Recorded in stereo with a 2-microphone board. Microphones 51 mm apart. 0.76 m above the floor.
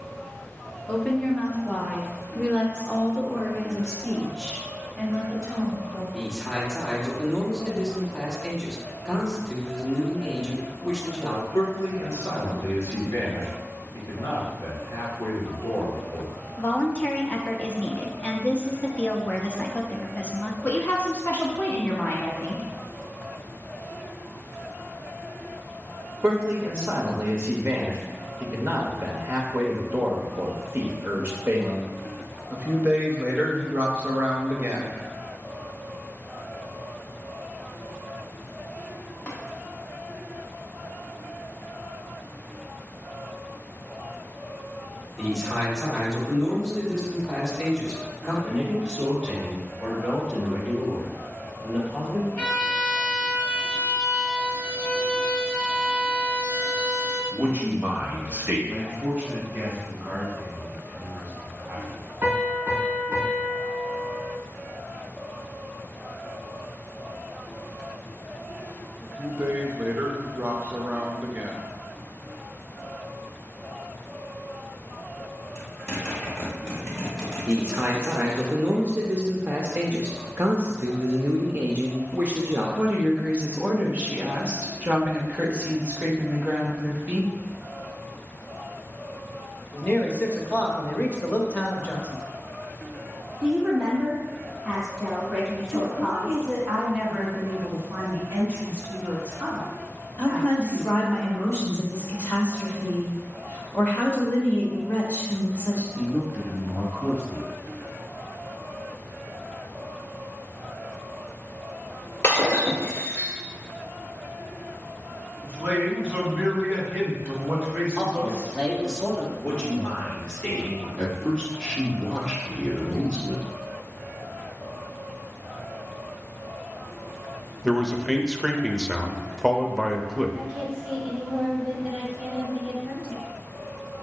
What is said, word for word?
Open your mouth wide. We left all the organ of speech and let the tongue focus. These high tides of the noble citizen past ages constitute this new age which the child quickly and silently as he vanished. He could not have been halfway to the door before. Voluntary effort is needed, and this is the field where the psychotherapist must. But you have some special point in your mind, I think. Quickly and silently as he vanished, he could not have been halfway to the door before the thief urged Phelan. A few days later, he drops around again. These high tides of enormously distant past ages come anything so obtained or developed in regular order. And the public would you mind stating unfortunate guests in our A few days later, he drops around again. These high tides of enormous distant past ages constitute the new age which is now. What are your grace's orders? She asked, dropping a curtsy and scraping the ground with her feet. It was nearly six o'clock when they reached the little town of Johnson. Do you remember? Asked Joe, breaking a short pause. That I've never been able to find the entrance to your tunnel. How can I describe my emotions of this catastrophe, or how delineate the wretch whom such... He looked at him more closely. Flames are merely a hint of what may follow. Flames, sort of, would you mind stating? At first, she watched me in amazement. There was a faint scraping sound, followed by a click. I can't see any more of it than I can in the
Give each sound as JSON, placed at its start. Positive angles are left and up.
{"t": 0.9, "sound": "a woman speaking", "side_deg": 25, "distance_m": 0.8}
{"t": 6.1, "sound": "a man speaking", "side_deg": 15, "distance_m": 1.7}
{"t": 11.5, "sound": "a man speaking", "side_deg": 65, "distance_m": 1.8}
{"t": 16.6, "sound": "a woman speaking", "side_deg": 30, "distance_m": 0.6}
{"t": 20.6, "sound": "a woman speaking", "side_deg": 40, "distance_m": 0.9}
{"t": 26.2, "sound": "a man speaking", "side_deg": -35, "distance_m": 0.7}
{"t": 32.5, "sound": "a man speaking", "side_deg": -35, "distance_m": 0.9}
{"t": 39.3, "sound": "tapping", "side_deg": 30, "distance_m": 1.2}
{"t": 45.2, "sound": "a man speaking", "side_deg": -5, "distance_m": 1.9}
{"t": 48.4, "sound": "a man speaking", "side_deg": -15, "distance_m": 1.6}
{"t": 52.4, "sound": "a violin", "side_deg": 25, "distance_m": 1.1}
{"t": 57.3, "sound": "a man speaking", "side_deg": -40, "distance_m": 1.1}
{"t": 58.7, "sound": "a man speaking", "side_deg": -40, "distance_m": 1.6}
{"t": 62.2, "sound": "a piano", "side_deg": -35, "distance_m": 1.5}
{"t": 69.0, "sound": "a man speaking", "side_deg": -35, "distance_m": 0.5}
{"t": 75.5, "sound": "a zipper", "side_deg": 15, "distance_m": 1.6}
{"t": 77.5, "sound": "a man speaking", "side_deg": -30, "distance_m": 0.6}
{"t": 82.8, "sound": "a woman speaking", "side_deg": -25, "distance_m": 1.0}
{"t": 89.7, "sound": "a man speaking", "side_deg": 30, "distance_m": 0.7}
{"t": 93.4, "sound": "a woman speaking", "side_deg": -5, "distance_m": 1.0}
{"t": 95.7, "sound": "a woman speaking", "side_deg": -40, "distance_m": 1.9}
{"t": 100.2, "sound": "a woman speaking", "side_deg": 40, "distance_m": 1.5}
{"t": 106.0, "sound": "a man speaking", "side_deg": -25, "distance_m": 1.9}
{"t": 112.2, "sound": "breaking glass", "side_deg": 45, "distance_m": 1.6}
{"t": 115.4, "sound": "a man speaking", "side_deg": -40, "distance_m": 1.7}
{"t": 118.0, "sound": "a man speaking", "side_deg": 10, "distance_m": 1.3}
{"t": 119.4, "sound": "a man speaking", "side_deg": 25, "distance_m": 2.0}
{"t": 121.0, "sound": "a man speaking", "side_deg": 20, "distance_m": 1.4}
{"t": 127.6, "sound": "a man speaking", "side_deg": -5, "distance_m": 0.6}
{"t": 130.3, "sound": "a woman speaking", "side_deg": -30, "distance_m": 1.8}